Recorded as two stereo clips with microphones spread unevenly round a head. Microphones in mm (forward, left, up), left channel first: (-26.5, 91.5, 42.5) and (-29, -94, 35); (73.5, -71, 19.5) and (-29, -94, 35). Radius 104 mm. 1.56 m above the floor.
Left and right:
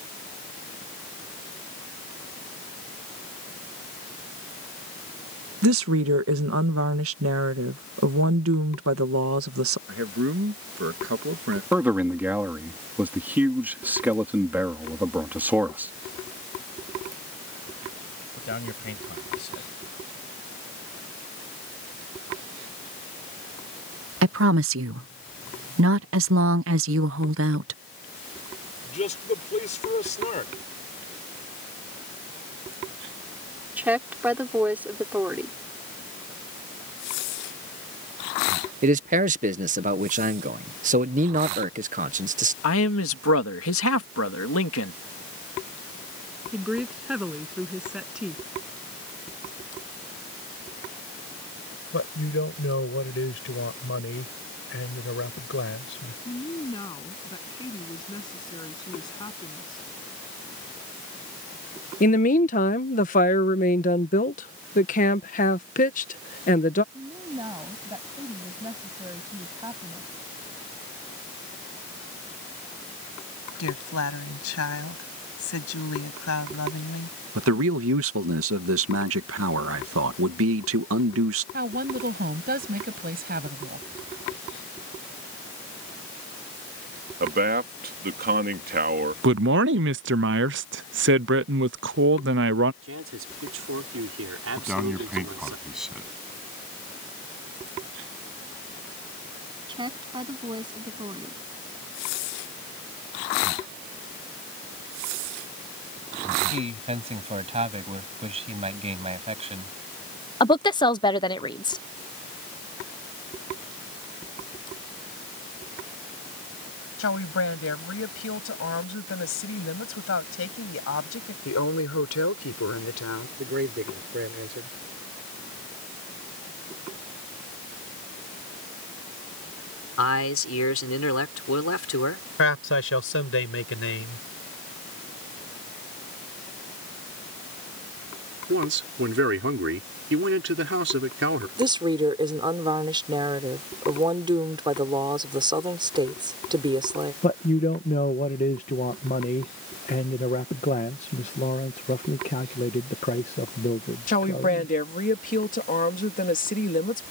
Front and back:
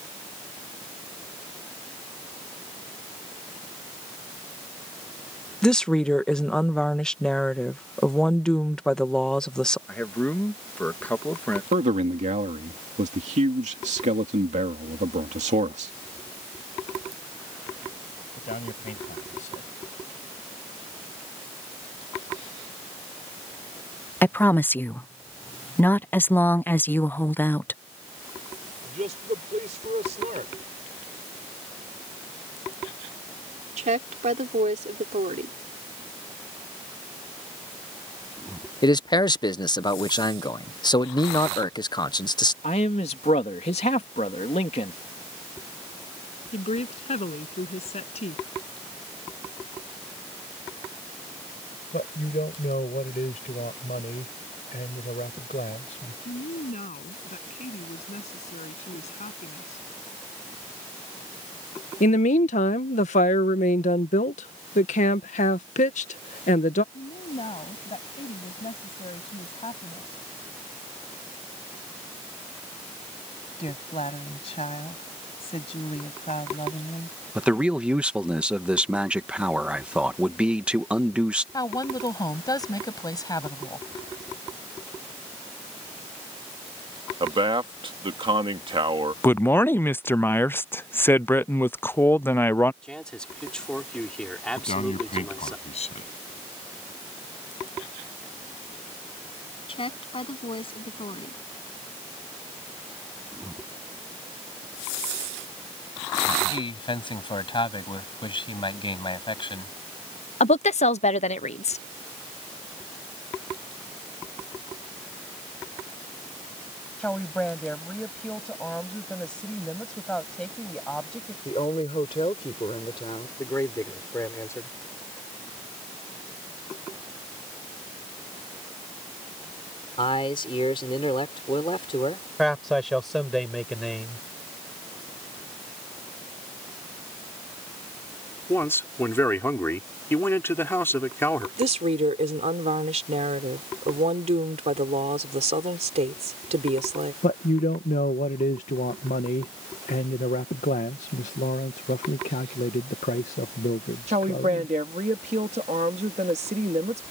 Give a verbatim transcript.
This reader is an unvarnished narrative of one doomed by the laws of the... I have room for a couple of friends. Further in the gallery was the huge skeleton barrel of a brontosaurus. Put down your paint pen, I said. I promise you, not as long as you hold out. Just the place for a slur. Checked by the voice of authority. It is parish business about which I am going, so it need not irk his conscience to... I am his brother, his half-brother, Lincoln. He breathed heavily through his set teeth. But you don't know what it is to want money, and with a rapid glance... He knew now that Katie was necessary to his happiness. In the meantime, the fire remained unbuilt, the camp half-pitched, and the dog... He knew now that Katie was necessary to his happiness. Dear flattering child, said Julia Cloud lovingly. But the real usefulness of this magic power, I thought, would be to undo... How one little home does make a place habitable. Abaft the conning tower. Good morning, Mister Myers, said Breton with cold and ironic. Chance has pitchforked you here absolutely to myself. Checked by the voice of authority. He fencing for a topic with which he might gain my affection. A book that sells better than it reads. Shall we brand every appeal to arms within the city limits without taking the object of... The only hotel keeper in the town. The grave digger, Graham answered. Eyes, ears, and intellect were left to her. Perhaps I shall someday make a name. Once, when very hungry, he went into the house of a cowherd. This reader is an unvarnished narrative of one doomed by the laws of the southern states to be a slave. But you don't know what it is to want money, and in a rapid glance, Miss Lawrence roughly calculated the price of Mildred's Shall we brand every appeal to arms within the city limits?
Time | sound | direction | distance
5.6 | a woman speaking | 70° right | ?
9.9 | a man speaking | 65° right | ?
11.7 | a man speaking | 170° right | ?
18.4 | a man speaking | 45° left | ?
24.2 | a woman speaking | 60° right | ?
28.8 | a man speaking | 140° left | ?
33.8 | a woman speaking | 175° right | ?
38.8 | a man speaking | 35° right | ?
42.6 | a man speaking | 65° left | ?
46.5 | a woman speaking | 5° right | ?
51.9 | a man speaking | 55° left | ?
56.2 | a woman speaking | 20° left | ?
62.0 | a woman speaking | 35° left | ?
66.9 | a woman speaking | 20° right | ?
73.6 | a woman speaking | 75° left | ?
77.3 | a man speaking | 90° right | ?
81.5 | a woman speaking | 40° right | ?
87.2 | a man speaking | 130° right | ?
89.2 | a man speaking | 60° right | ?
92.8 | a man speaking | 70° right | ?
94.6 | a man speaking | 5° right | ?
99.7 | a woman speaking | 20° right | ?
106.5 | a man speaking | 30° right | ?
110.4 | a woman speaking | 20° left | ?
117.0 | a woman speaking | 100° left | ?
121.5 | a woman speaking | 80° left | ?
123.4 | a man speaking | 50° right | ?
130.0 | a man speaking | 80° left | ?
132.4 | a man speaking | 105° left | ?
138.5 | a man speaking | 55° right | ?
141.6 | a woman speaking | 160° right | ?
147.2 | a man speaking | 30° left | ?
154.1 | a woman speaking | 135° left | ?